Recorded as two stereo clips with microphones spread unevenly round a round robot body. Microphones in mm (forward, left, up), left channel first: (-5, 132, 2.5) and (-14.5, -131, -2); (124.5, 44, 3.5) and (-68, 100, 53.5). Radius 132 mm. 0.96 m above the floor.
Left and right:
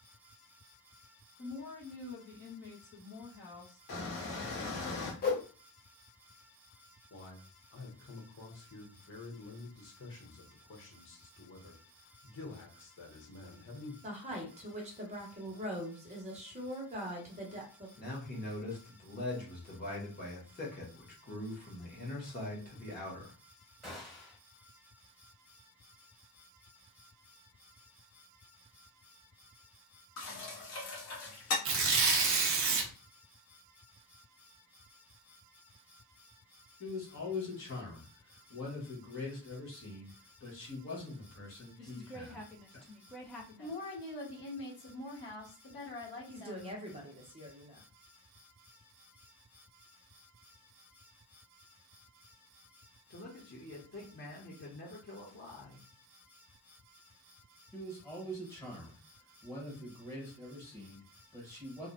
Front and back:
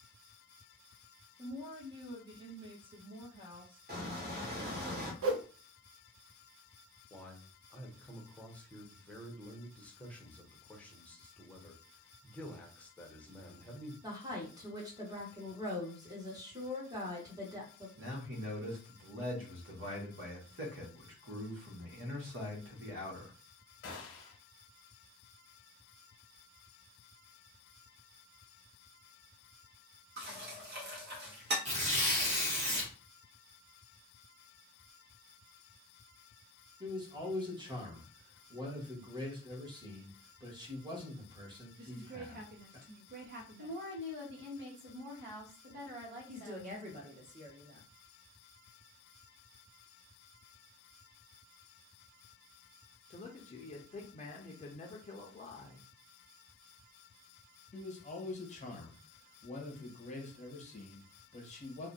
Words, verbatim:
The more I knew of the inmates of Moore House... Why, I have come across here very learned discussions of the questions as to whether Gilax, that is man, have any... The height to which the bracken grows is a sure guide to the depth of... Now he noticed that the ledge was divided by a thicket which grew from the inner side to the outer. She was always a charmer, one of the greatest ever seen, but she wasn't the person he had. This is great happiness to me, great happiness. The more I knew of the inmates of Moore House, the better I liked them. He's doing everybody this year, you know. To look at you, you'd think, man, he could never kill a fly. He was always a charmer, one of the greatest ever seen, but she wasn't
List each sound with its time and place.
1.4 s a woman speaking: 95° left, 1.0 m
3.9 s a squeak: 120° left, 1.0 m
5.2 s a whoosh: 145° left, 0.5 m
7.1 s a man speaking: 55° left, 0.9 m
14.0 s a woman speaking: 115° right, 0.7 m
18.0 s a man speaking: 145° left, 1.1 m
23.8 s a gunshot: straight ahead, 0.9 m
30.2 s dishes clattering: 125° left, 0.9 m
31.6 s tearing paper: 130° right, 0.5 m
36.8 s a man speaking: 90° left, 1.2 m
41.8 s a woman speaking: 175° left, 0.5 m
43.6 s a woman speaking: 130° left, 1.2 m
46.3 s a woman speaking: 145° right, 0.7 m
53.1 s a man speaking: 35° left, 0.7 m
57.7 s a man speaking: 10° left, 1.0 m